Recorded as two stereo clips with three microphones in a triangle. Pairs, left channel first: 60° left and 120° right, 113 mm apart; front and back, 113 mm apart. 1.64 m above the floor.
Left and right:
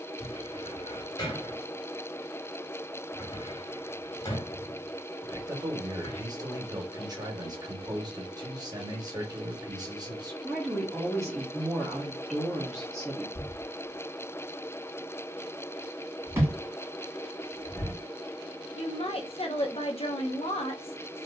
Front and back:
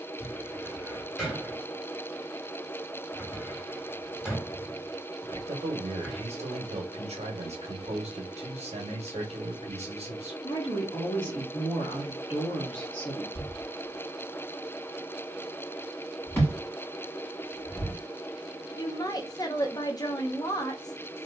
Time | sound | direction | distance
0.2 | a cupboard door | 95° left | 1.5 m
5.2 | a man speaking | 170° right | 1.4 m
10.4 | a woman speaking | 25° right | 1.4 m
13.3 | a thud | 60° right | 2 m
18.8 | a woman speaking | 50° left | 0.7 m